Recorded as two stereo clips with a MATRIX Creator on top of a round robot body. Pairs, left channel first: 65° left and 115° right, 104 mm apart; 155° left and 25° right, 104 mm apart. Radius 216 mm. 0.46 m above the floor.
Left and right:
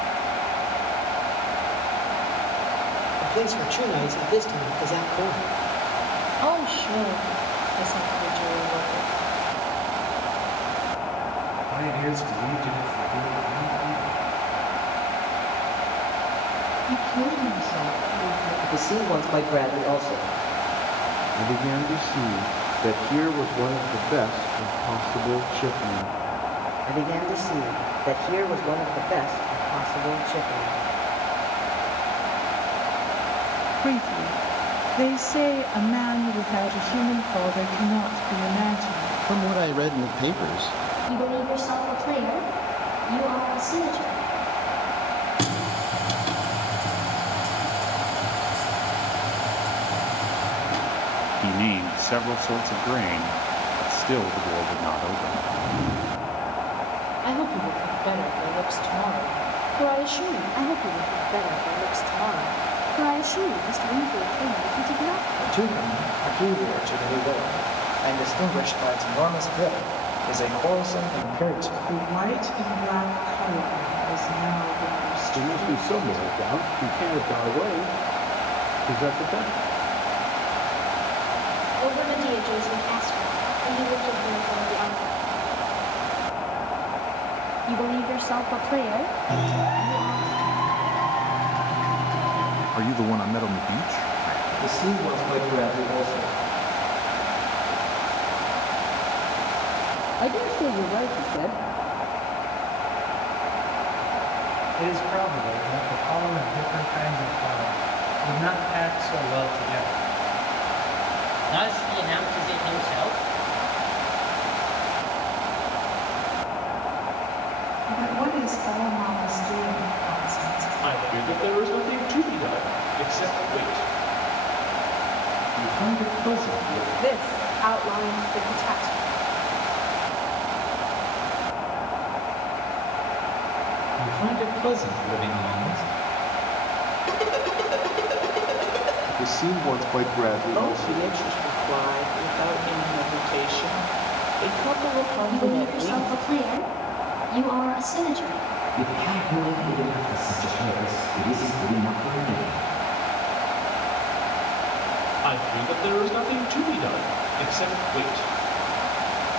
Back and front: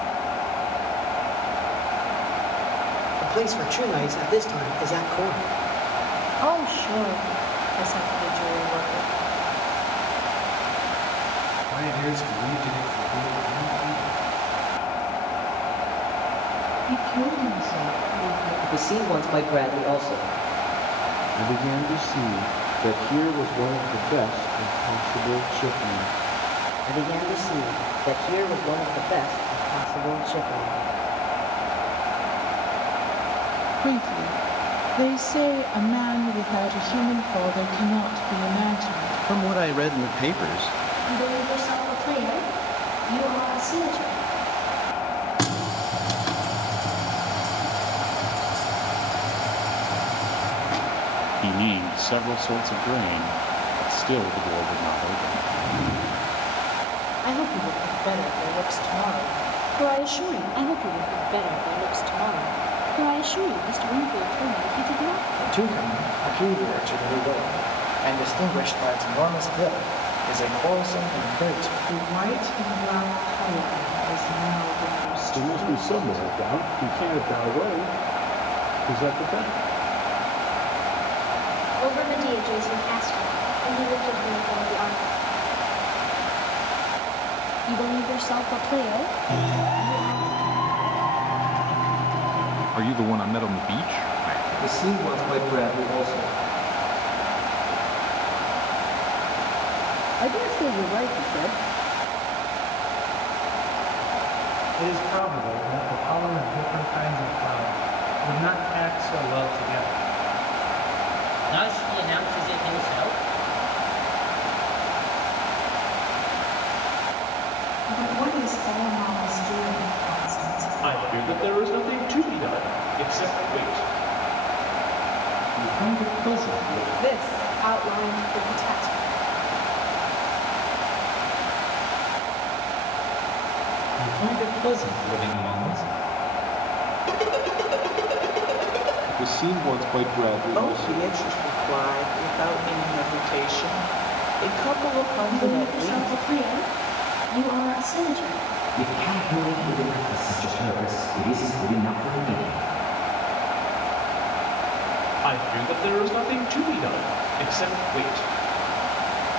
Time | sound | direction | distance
3.2 | a man speaking | 95° left | 3 m
6.4 | a woman speaking | 90° right | 1.9 m
11.7 | a man speaking | straight behind | 6 m
16.9 | a woman speaking | 155° left | 7 m
18.6 | a man speaking | 130° left | 4 m
21.4 | a man speaking | 170° left | 2.0 m
26.9 | a man speaking | straight behind | 3 m
33.8 | a woman speaking | 125° left | 1.6 m
39.3 | a man speaking | 125° right | 1.3 m
41.1 | a woman speaking | 170° right | 8.5 m
45.4 | a running tap | 145° right | 3.5 m
51.4 | a man speaking | 135° left | 1.2 m
55.5 | a whoosh | 170° right | 1.7 m
57.2 | a woman speaking | 105° left | 3 m
60.5 | a woman speaking | 50° right | 1.5 m
65.4 | a man speaking | 120° left | 3.5 m
71.9 | a woman speaking | 125° left | 6.5 m
75.3 | a man speaking | straight behind | 2 m
81.8 | a woman speaking | 145° right | 4 m
87.7 | a woman speaking | straight behind | 2.0 m
89.3 | a clap | 155° left | 10 m
92.8 | a man speaking | 45° left | 0.7 m
94.5 | a man speaking | 165° right | 4.5 m
100.2 | a man speaking | 105° left | 1.9 m
104.8 | a man speaking | 155° left | 5.5 m
111.5 | a man speaking | 170° left | 4.5 m
117.9 | a woman speaking | 170° left | 5.5 m
120.8 | a woman speaking | 125° left | 9.5 m
125.6 | a man speaking | 140° left | 10 m
127.0 | a woman speaking | 145° left | 3 m
134.0 | a man speaking | 150° left | 8 m
137.1 | a ringtone | 150° left | 9 m
139.1 | a man speaking | 10° left | 1.7 m
140.6 | a woman speaking | 150° right | 3.5 m
145.3 | a woman speaking | 155° left | 7.5 m
148.8 | a man speaking | 170° right | 7 m
155.2 | a woman speaking | 105° left | 4 m